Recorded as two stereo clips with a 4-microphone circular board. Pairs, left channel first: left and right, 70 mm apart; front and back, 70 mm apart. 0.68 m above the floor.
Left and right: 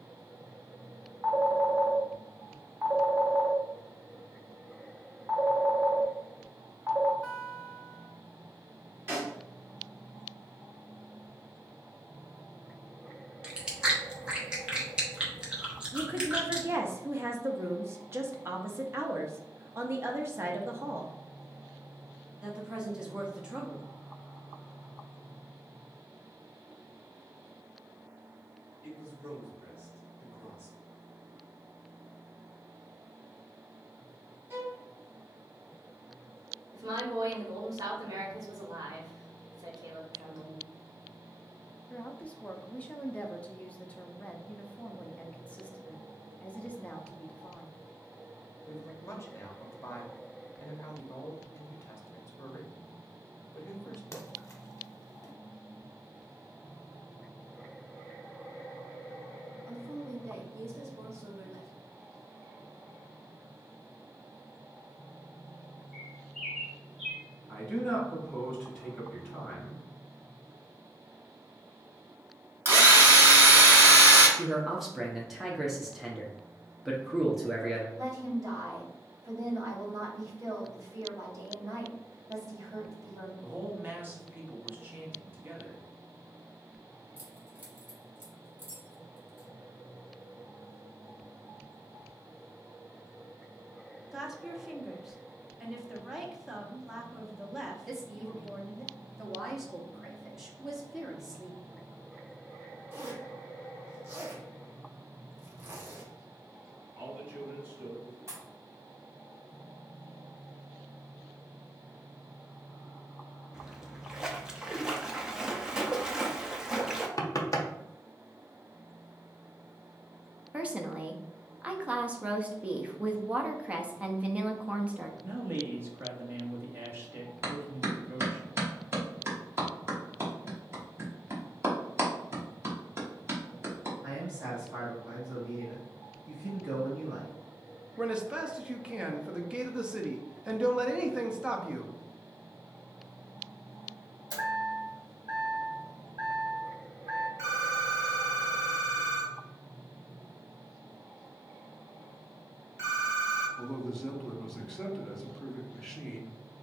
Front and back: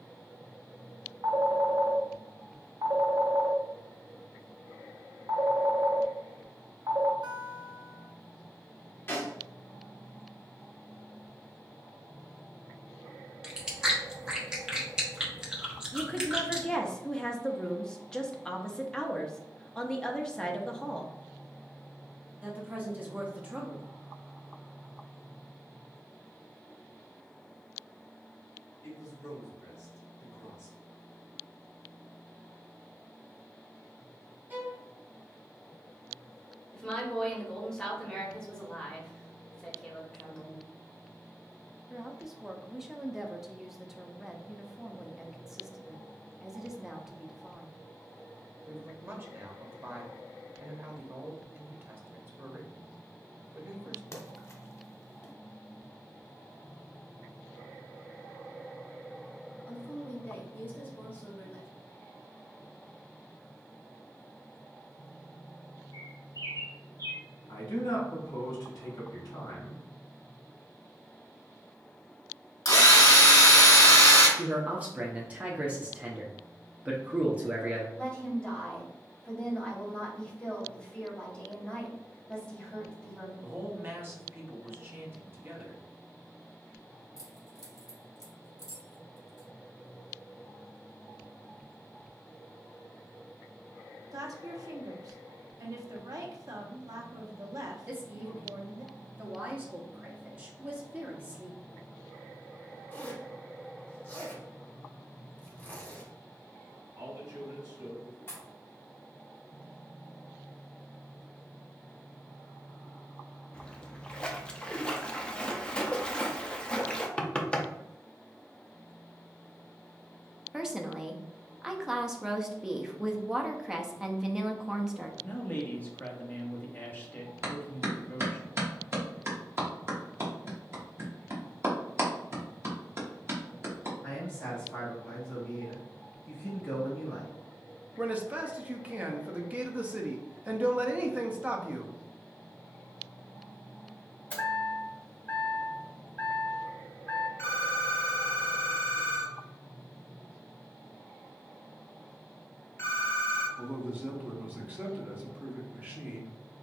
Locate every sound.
1.2 s a phone ringing: 155° right, 1.2 m
7.2 s a guitar: 165° left, 0.9 m
9.1 s a snare drum: 45° right, 1.8 m
13.4 s chewing: 125° right, 0.8 m
15.9 s a woman speaking: 75° right, 0.7 m
22.4 s a woman speaking: 145° right, 1.0 m
28.8 s a man speaking: 40° right, 2.0 m
34.5 s a violin: 125° right, 0.7 m
36.7 s a woman speaking: 80° right, 1.3 m
41.9 s a woman speaking: 110° left, 0.5 m
48.7 s a man speaking: 135° left, 0.8 m
54.1 s a splash: 45° left, 0.8 m
59.7 s a woman speaking: 55° right, 0.9 m
65.9 s a bird: straight ahead, 2 m
67.5 s a man speaking: straight ahead, 2.0 m
72.7 s a drill: 30° right, 2 m
74.4 s a man speaking: 170° right, 0.7 m
78.0 s a woman speaking: 70° right, 1.6 m
83.4 s a man speaking: 135° right, 1.1 m
87.2 s keys jangling: 25° right, 1.3 m
94.1 s a woman speaking: 170° right, 0.8 m
97.9 s a woman speaking: 170° right, 1.0 m
102.9 s a zipper: 50° right, 1.2 m
107.0 s a man speaking: 155° right, 1.8 m
108.3 s a pop: 50° right, 1.6 m
113.5 s a splash: 40° right, 0.6 m
117.2 s knocking: 70° left, 0.5 m
120.5 s a woman speaking: 115° right, 0.5 m
125.2 s a man speaking: 50° right, 1.0 m
127.4 s a clap: 135° right, 1.0 m
134.0 s a man speaking: 40° right, 1.4 m
138.0 s a man speaking: 145° right, 0.5 m
144.3 s a chime: 65° right, 1.1 m
147.4 s a phone ringing: 50° right, 1.6 m
153.6 s a man speaking: 170° left, 0.8 m